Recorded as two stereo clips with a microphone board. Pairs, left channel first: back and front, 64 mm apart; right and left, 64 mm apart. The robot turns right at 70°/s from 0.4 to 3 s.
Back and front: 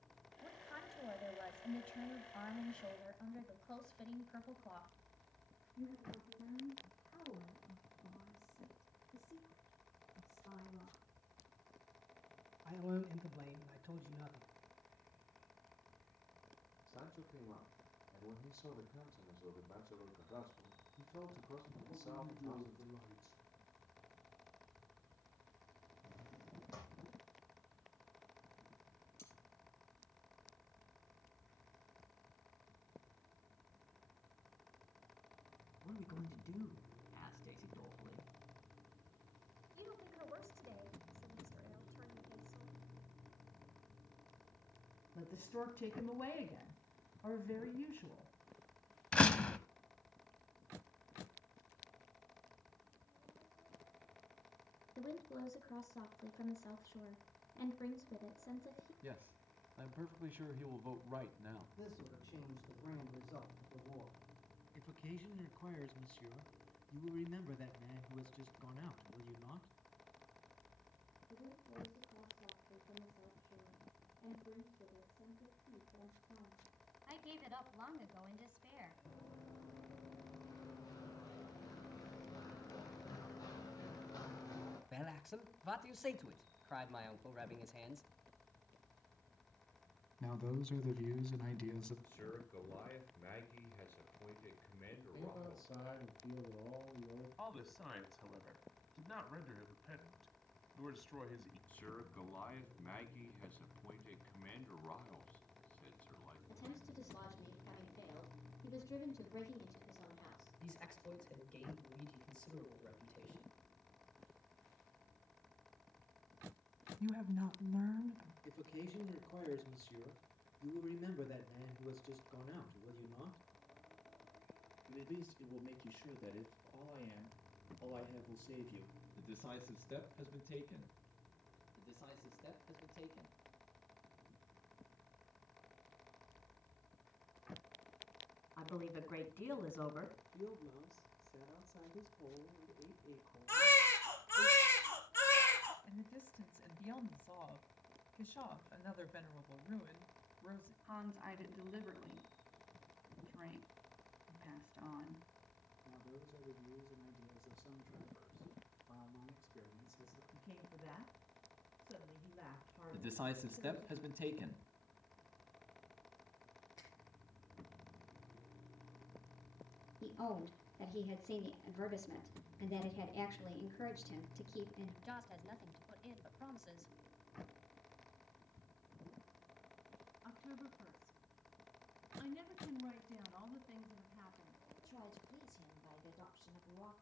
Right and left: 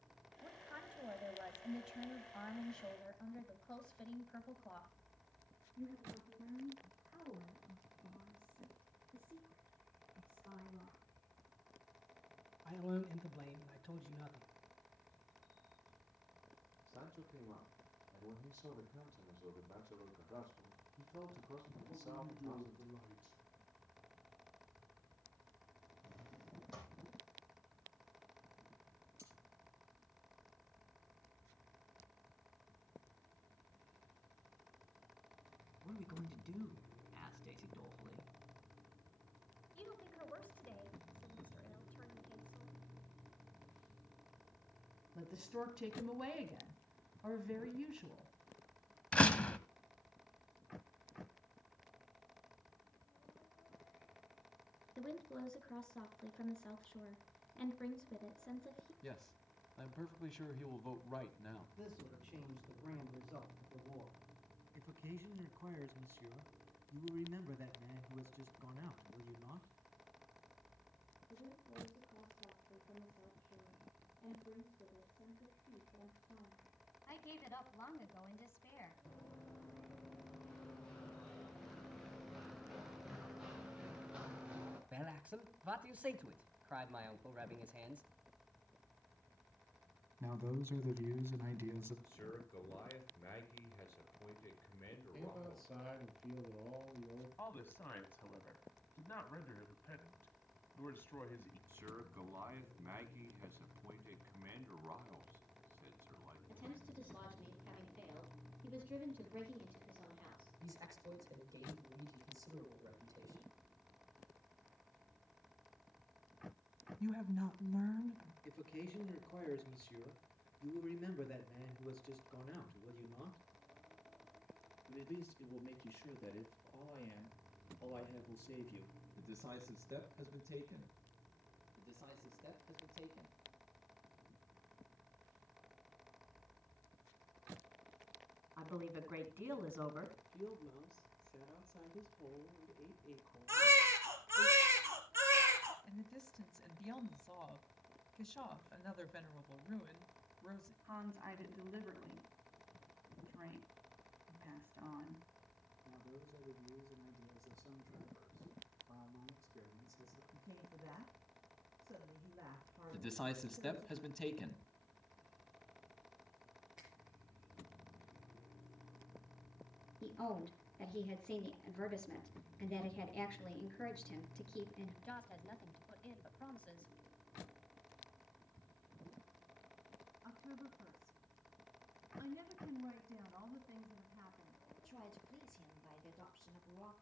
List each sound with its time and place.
0.4 s a woman speaking: 50° left, 1.1 m; by 4.9 s 130° right, 1.1 m
5.8 s a woman speaking: 150° left, 3 m
12.7 s a man speaking: 5° right, 1.4 m
16.9 s a man speaking: 150° left, 7 m
21.9 s a man speaking: 160° left, 7 m
26.0 s a drawer: 170° right, 5 m
29.2 s cutlery clinking: 135° left, 3.5 m
35.8 s a man speaking: 175° left, 2.5 m
39.8 s a woman speaking: 30° right, 2.5 m
45.1 s a woman speaking: 165° left, 1.4 m
49.1 s a door slam: 135° right, 0.8 m
55.0 s a woman speaking: 165° right, 2.5 m
59.0 s a man speaking: 10° right, 1.0 m
61.8 s a man speaking: 170° left, 5 m
64.8 s a man speaking: 115° left, 1.4 m
71.3 s a woman speaking: 155° right, 6 m
77.1 s a woman speaking: 60° right, 1.6 m
79.0 s running footsteps: 155° right, 4.5 m; by 84.8 s 160° left, 3.5 m
84.9 s a man speaking: 80° left, 1.1 m
90.2 s a man speaking: 105° left, 1.5 m
92.0 s a man speaking: 135° right, 4.5 m
95.1 s a man speaking: 175° right, 4.5 m
97.4 s a woman speaking: 95° right, 1.6 m
101.7 s a man speaking: 125° left, 1.5 m
106.5 s a woman speaking: 150° left, 5.5 m
110.6 s a man speaking: 110° left, 5.5 m
117.0 s a woman speaking: 30° left, 1.2 m
118.5 s a man speaking: 165° right, 4.5 m
124.9 s a man speaking: 140° right, 4.5 m
129.2 s a man speaking: 125° left, 3 m
131.8 s a man speaking: 135° left, 4.5 m
138.6 s a woman speaking: 140° left, 2.5 m
140.2 s a woman speaking: 165° right, 5 m
143.5 s a baby crying: 135° left, 2 m
145.8 s a woman speaking: 165° right, 1.1 m
150.8 s a woman speaking: 60° left, 1.9 m
155.8 s a man speaking: 135° left, 6.5 m
160.3 s a man speaking: 110° left, 3 m
162.9 s a man speaking: 15° right, 1.7 m
166.8 s a finger snap: 170° left, 5 m
170.0 s a woman speaking: 165° right, 4 m
175.0 s a woman speaking: 75° right, 1.1 m
180.2 s a woman speaking: 90° left, 2 m
184.8 s a woman speaking: 170° right, 4 m